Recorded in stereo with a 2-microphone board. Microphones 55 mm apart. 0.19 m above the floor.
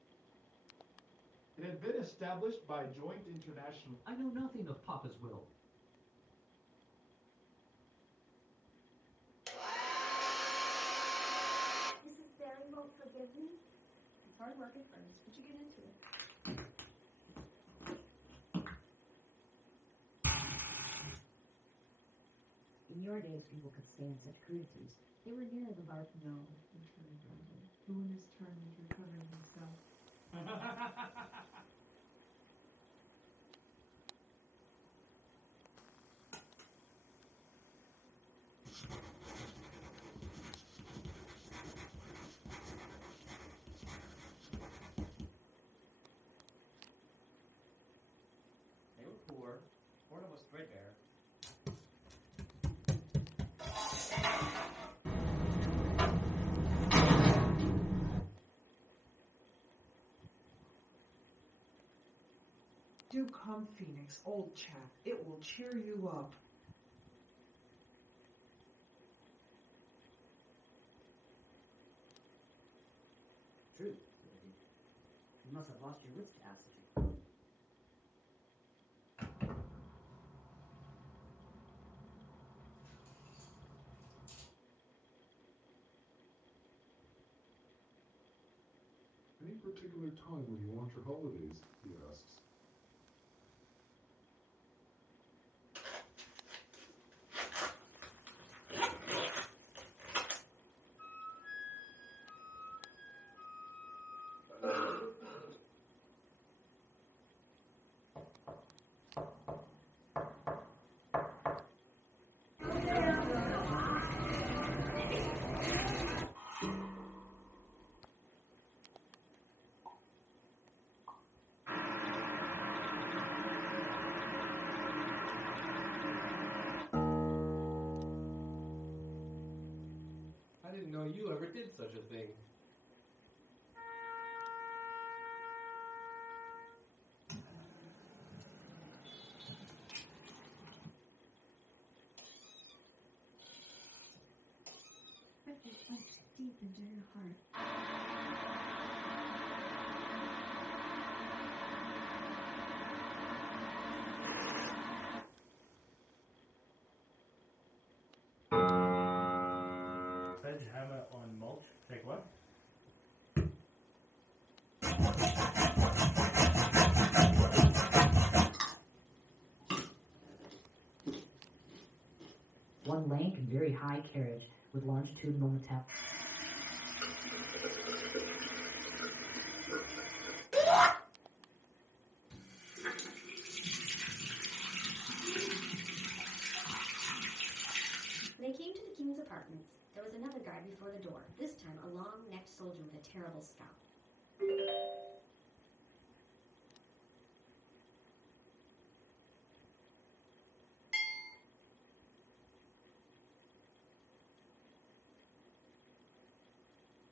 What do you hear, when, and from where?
1.6 s a man speaking: 25° right (ahead or behind), 1.3 m; by 4.0 s 35° left (ahead or behind), 1.5 m
4.0 s a man speaking: 40° right (ahead or behind), 1.7 m
9.5 s a hair dryer: 5° left (ahead or behind), 0.6 m
12.0 s a woman speaking: 45° left (ahead or behind), 2.0 m
14.2 s a woman speaking: 30° left (ahead or behind), 1.3 m
16.0 s a crack: 50° left (ahead or behind), 0.9 m
20.2 s frying: 30° right (ahead or behind), 0.5 m
22.9 s a man speaking: 40° left (ahead or behind), 1.8 m
26.1 s a woman speaking: 25° right (ahead or behind), 1.4 m
30.3 s laughter: 25° right (ahead or behind), 1.1 m
36.3 s crumpling: 55° left (ahead or behind), 0.8 m
38.6 s writing: 10° right (ahead or behind), 0.5 m
49.0 s a man speaking: 5° right (ahead or behind), 1.1 m
51.4 s tape being pulled: 10° left (ahead or behind), 0.8 m
53.6 s dishes clattering: 10° right (ahead or behind), 1.2 m
55.0 s a buzzer: 20° left (ahead or behind), 1.0 m
63.1 s a woman speaking: 5° left (ahead or behind), 1.5 m
73.7 s a man speaking: 25° right (ahead or behind), 1.4 m
77.0 s a thud: 20° right (ahead or behind), 0.6 m
79.2 s keys jangling: 45° left (ahead or behind), 1.3 m
89.4 s a man speaking: 20° left (ahead or behind), 1.5 m
95.8 s a zipper: 25° right (ahead or behind), 1.0 m
101.0 s a flute: 20° left (ahead or behind), 0.6 m
104.5 s a cough: 25° left (ahead or behind), 1.8 m
108.2 s knocking: 15° left (ahead or behind), 0.7 m
112.6 s a sneeze: 35° left (ahead or behind), 2.0 m
116.3 s dishes clattering: 40° right (ahead or behind), 0.9 m
119.8 s a pop: 25° right (ahead or behind), 0.9 m
121.7 s boiling: 40° right (ahead or behind), 1.7 m
126.9 s a guitar: 70° left (ahead or behind), 0.9 m
130.6 s a man speaking: 25° right (ahead or behind), 1.7 m
133.8 s a trumpet: 25° right (ahead or behind), 0.5 m
137.3 s footsteps: 75° right (ahead or behind), 1.2 m; by 140.9 s 35° left (ahead or behind), 1.3 m
139.9 s keys jangling: 35° right (ahead or behind), 1.1 m
142.2 s a squeak: 30° left (ahead or behind), 1.1 m
145.4 s a woman speaking: 35° left (ahead or behind), 1.8 m
147.5 s boiling: centre (ahead or behind), 1.9 m
154.2 s a gunshot: 40° left (ahead or behind), 1.4 m
158.5 s a piano: 35° left (ahead or behind), 1.3 m
160.4 s hammering: 35° left (ahead or behind), 1.4 m
164.8 s sawing: 55° right (ahead or behind), 1.1 m
168.5 s chewing: 15° right (ahead or behind), 0.9 m
172.8 s a man speaking: 35° left (ahead or behind), 1.2 m
175.9 s a running tap: 35° right (ahead or behind), 1.0 m
180.5 s a shout: 5° left (ahead or behind), 1.4 m
182.3 s a running tap: 10° left (ahead or behind), 1.2 m
188.4 s a woman speaking: 15° left (ahead or behind), 1.3 m
194.4 s a ringtone: 40° right (ahead or behind), 1.4 m
200.9 s a bell: 20° right (ahead or behind), 0.7 m